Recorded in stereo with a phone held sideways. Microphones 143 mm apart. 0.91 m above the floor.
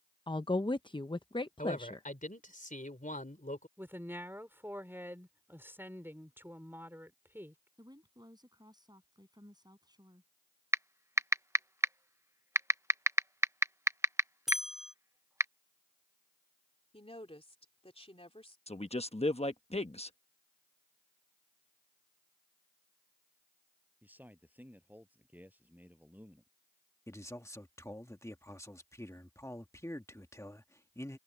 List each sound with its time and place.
0.3 s a woman speaking: 35° left (ahead or behind)
1.6 s a man speaking: 70° left (ahead or behind)
3.8 s a woman speaking: 15° right (ahead or behind)
7.8 s a woman speaking: 30° right (ahead or behind)
10.7 s typing on a keyboard: 20° right (ahead or behind)
14.5 s a bell: centre (ahead or behind)
16.9 s a woman speaking: 40° left (ahead or behind)
18.7 s a man speaking: 45° left (ahead or behind)
24.0 s a man speaking: 10° right (ahead or behind)
27.1 s a man speaking: 20° left (ahead or behind)